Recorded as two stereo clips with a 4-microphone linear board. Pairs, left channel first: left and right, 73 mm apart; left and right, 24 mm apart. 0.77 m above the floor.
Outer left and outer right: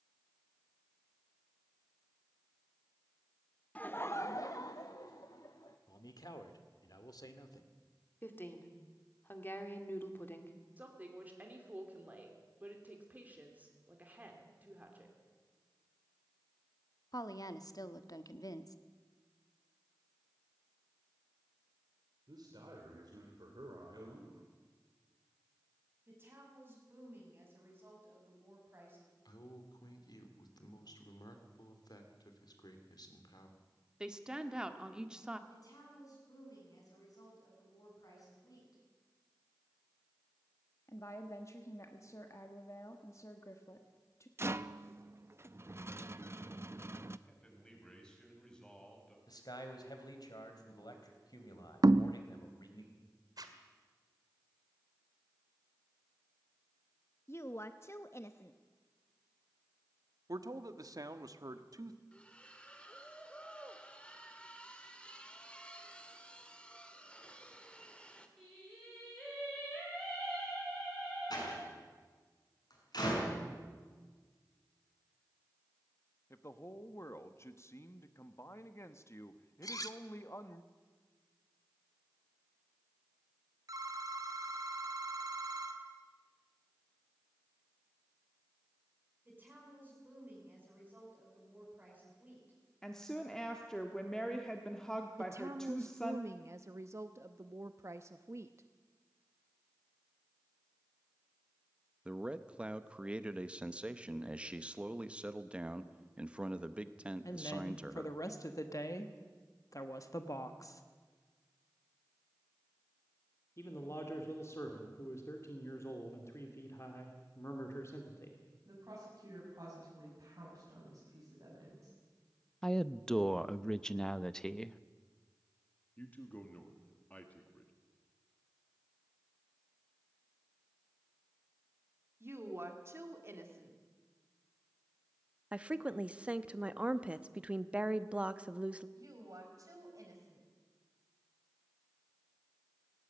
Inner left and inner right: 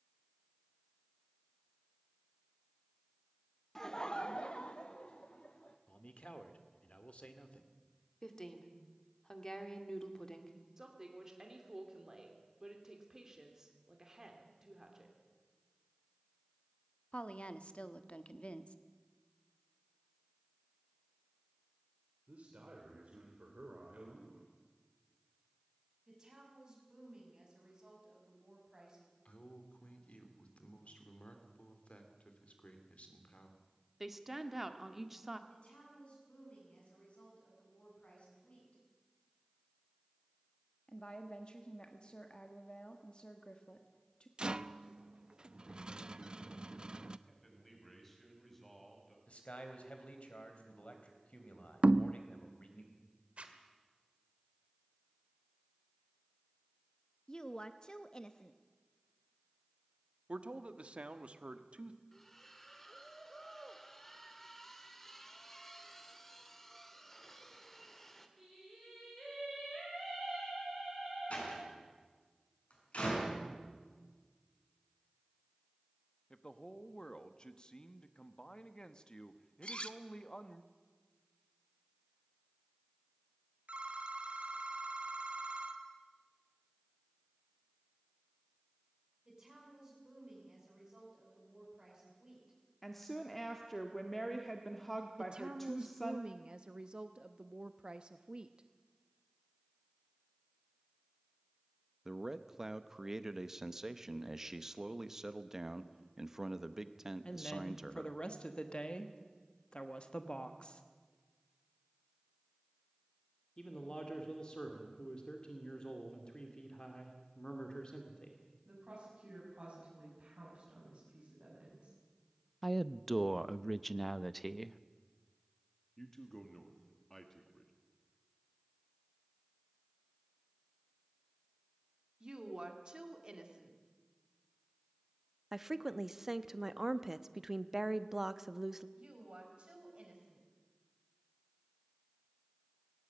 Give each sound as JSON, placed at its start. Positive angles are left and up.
{"t": 3.8, "sound": "laughter", "side_deg": 20, "distance_m": 0.6}
{"t": 5.9, "sound": "a man speaking", "side_deg": 60, "distance_m": 1.8}
{"t": 8.2, "sound": "a woman speaking", "side_deg": 30, "distance_m": 2.0}
{"t": 10.8, "sound": "a woman speaking", "side_deg": -25, "distance_m": 2.5}
{"t": 17.1, "sound": "a woman speaking", "side_deg": 60, "distance_m": 1.1}
{"t": 22.3, "sound": "a man speaking", "side_deg": -70, "distance_m": 3.0}
{"t": 26.1, "sound": "a woman speaking", "side_deg": -30, "distance_m": 6.0}
{"t": 29.2, "sound": "a man speaking", "side_deg": 70, "distance_m": 3.0}
{"t": 34.0, "sound": "a woman speaking", "side_deg": -10, "distance_m": 1.5}
{"t": 35.5, "sound": "a woman speaking", "side_deg": 55, "distance_m": 8.0}
{"t": 40.9, "sound": "a woman speaking", "side_deg": 45, "distance_m": 1.5}
{"t": 44.4, "sound": "a rattle", "side_deg": -40, "distance_m": 0.7}
{"t": 47.3, "sound": "a man speaking", "side_deg": 10, "distance_m": 5.0}
{"t": 49.3, "sound": "a man speaking", "side_deg": 65, "distance_m": 3.5}
{"t": 51.8, "sound": "knocking", "side_deg": -65, "distance_m": 0.6}
{"t": 53.4, "sound": "a zipper", "side_deg": -65, "distance_m": 1.9}
{"t": 57.3, "sound": "a woman speaking", "side_deg": 35, "distance_m": 0.7}
{"t": 60.3, "sound": "a man speaking", "side_deg": -55, "distance_m": 1.3}
{"t": 62.1, "sound": "a splash", "side_deg": 15, "distance_m": 1.8}
{"t": 68.4, "sound": "singing", "side_deg": 5, "distance_m": 8.0}
{"t": 71.3, "sound": "a door slam", "side_deg": 65, "distance_m": 6.0}
{"t": 76.3, "sound": "a man speaking", "side_deg": 40, "distance_m": 1.1}
{"t": 79.6, "sound": "cutlery clinking", "side_deg": 55, "distance_m": 0.9}
{"t": 83.7, "sound": "a phone ringing", "side_deg": -55, "distance_m": 2.0}
{"t": 89.2, "sound": "a woman speaking", "side_deg": -20, "distance_m": 5.0}
{"t": 92.8, "sound": "a woman speaking", "side_deg": 5, "distance_m": 1.3}
{"t": 95.2, "sound": "a woman speaking", "side_deg": -40, "distance_m": 0.7}
{"t": 102.0, "sound": "a man speaking", "side_deg": -15, "distance_m": 0.9}
{"t": 107.2, "sound": "a woman speaking", "side_deg": 50, "distance_m": 1.2}
{"t": 113.6, "sound": "a man speaking", "side_deg": 40, "distance_m": 2.5}
{"t": 118.7, "sound": "a woman speaking", "side_deg": -50, "distance_m": 6.5}
{"t": 122.6, "sound": "a woman speaking", "side_deg": 5, "distance_m": 0.5}
{"t": 126.0, "sound": "a man speaking", "side_deg": 20, "distance_m": 1.7}
{"t": 132.2, "sound": "a woman speaking", "side_deg": -35, "distance_m": 2.5}
{"t": 135.5, "sound": "a woman speaking", "side_deg": -20, "distance_m": 0.8}
{"t": 139.0, "sound": "a woman speaking", "side_deg": -50, "distance_m": 4.5}